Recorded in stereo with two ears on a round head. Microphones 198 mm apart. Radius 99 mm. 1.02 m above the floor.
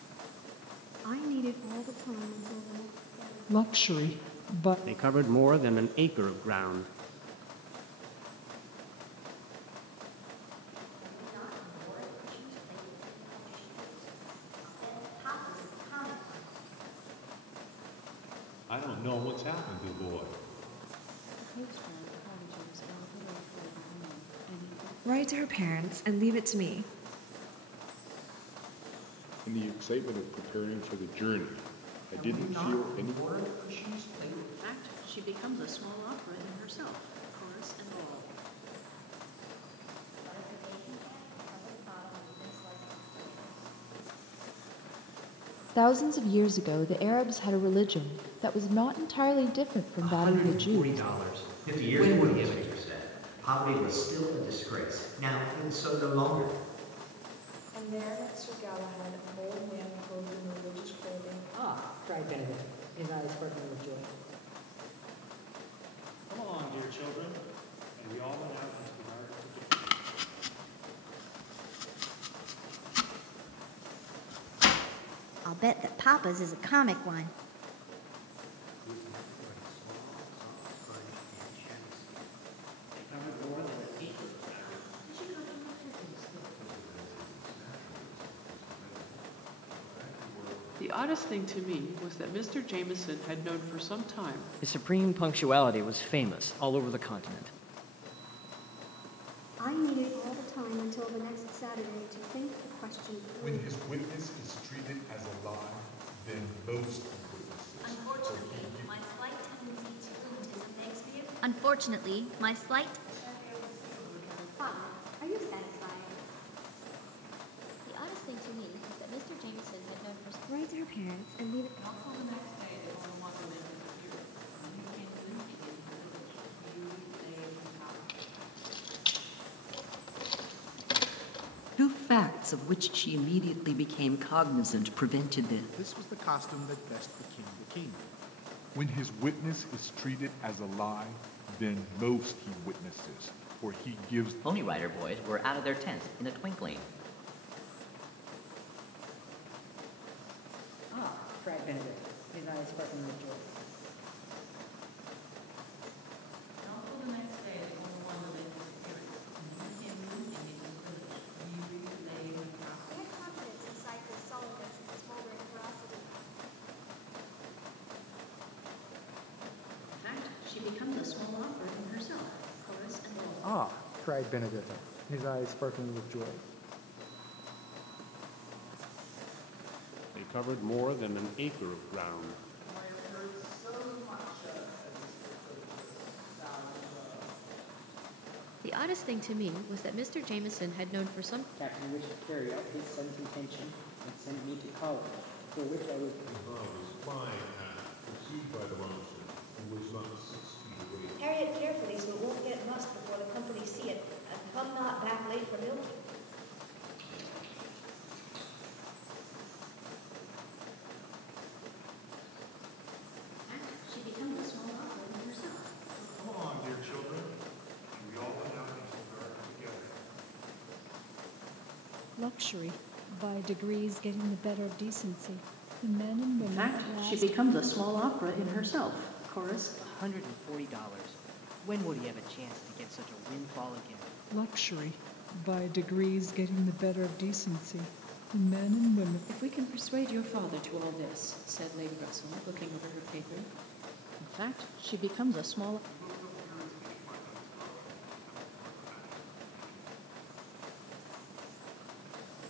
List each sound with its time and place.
1.0 s a woman speaking: 55° right (ahead or behind), 1.2 m; by 3.4 s 30° left (ahead or behind), 2.5 m
3.5 s a woman speaking: 20° left (ahead or behind), 0.9 m
4.9 s a man speaking: 70° right (ahead or behind), 0.5 m
11.0 s a woman speaking: 40° right (ahead or behind), 5.5 m
14.6 s a woman speaking: 75° right (ahead or behind), 5.5 m
18.7 s a man speaking: 30° left (ahead or behind), 2.5 m
21.4 s a woman speaking: 35° left (ahead or behind), 2.0 m
25.1 s a woman speaking: 40° right (ahead or behind), 1.0 m
29.5 s a man speaking: 30° left (ahead or behind), 1.2 m
32.1 s a woman speaking: 80° right, 4.5 m
34.4 s a woman speaking: 60° right (ahead or behind), 2.5 m
40.3 s a woman speaking: 15° right (ahead or behind), 6.5 m
45.8 s a woman speaking: 20° left (ahead or behind), 0.8 m
50.0 s a man speaking: 80° right, 3.5 m
51.7 s a man speaking: 75° right (ahead or behind), 8.5 m
57.7 s a woman speaking: 5° left (ahead or behind), 5 m
61.5 s a man speaking: 30° right (ahead or behind), 3 m
66.3 s a man speaking: 25° left (ahead or behind), 3 m
69.7 s chopping: 55° left (ahead or behind), 0.9 m
75.5 s a woman speaking: 45° right (ahead or behind), 0.6 m
78.8 s a man speaking: 60° left (ahead or behind), 2.5 m
82.9 s a man speaking: 35° left (ahead or behind), 9 m
85.0 s a woman speaking: 20° left (ahead or behind), 9.5 m
86.6 s a man speaking: 10° left (ahead or behind), 7 m
90.8 s a woman speaking: 5° right (ahead or behind), 1.7 m
94.6 s a man speaking: 5° left (ahead or behind), 0.7 m
99.6 s a woman speaking: 15° left (ahead or behind), 3 m
103.4 s a man speaking: centre (ahead or behind), 5 m
107.8 s a woman speaking: 85° left, 5.5 m
111.4 s a woman speaking: 55° right (ahead or behind), 0.9 m
113.1 s a woman speaking: 15° right (ahead or behind), 7 m
114.6 s a woman speaking: 10° right (ahead or behind), 3.5 m
117.9 s a woman speaking: 20° left (ahead or behind), 2 m
120.5 s a woman speaking: 40° left (ahead or behind), 0.7 m
121.8 s a woman speaking: 85° left, 6 m
128.1 s keys jangling: 20° left (ahead or behind), 1.1 m
131.8 s a woman speaking: 70° left (ahead or behind), 1.0 m
135.8 s a man speaking: 60° left (ahead or behind), 1.0 m
138.8 s a man speaking: 5° left (ahead or behind), 0.9 m
144.4 s a man speaking: 5° left (ahead or behind), 1.9 m
150.9 s a man speaking: 35° left (ahead or behind), 2.5 m
156.6 s a woman speaking: 60° right (ahead or behind), 6 m
162.9 s a woman speaking: 10° left (ahead or behind), 4 m
169.9 s a woman speaking: 55° left (ahead or behind), 4 m
173.4 s a man speaking: 15° left (ahead or behind), 1.0 m
180.2 s a man speaking: 25° left (ahead or behind), 0.9 m
182.7 s a woman speaking: 20° left (ahead or behind), 8 m
188.6 s a woman speaking: 40° right (ahead or behind), 0.8 m
191.6 s a man speaking: 20° left (ahead or behind), 1.8 m
196.3 s a man speaking: 15° left (ahead or behind), 3.5 m
201.2 s a woman speaking: 30° right (ahead or behind), 4 m
207.0 s keys jangling: 45° right (ahead or behind), 7.5 m
213.3 s a woman speaking: 25° left (ahead or behind), 9 m
216.2 s a man speaking: 5° right (ahead or behind), 8 m
222.2 s a woman speaking: 30° right (ahead or behind), 0.6 m
226.4 s a woman speaking: 10° right (ahead or behind), 2.0 m
229.8 s a man speaking: centre (ahead or behind), 1.2 m
234.3 s a woman speaking: 45° left (ahead or behind), 0.7 m
239.3 s a woman speaking: 40° right (ahead or behind), 1.7 m
244.2 s a woman speaking: 20° right (ahead or behind), 0.8 m
245.9 s a man speaking: 85° right, 7.5 m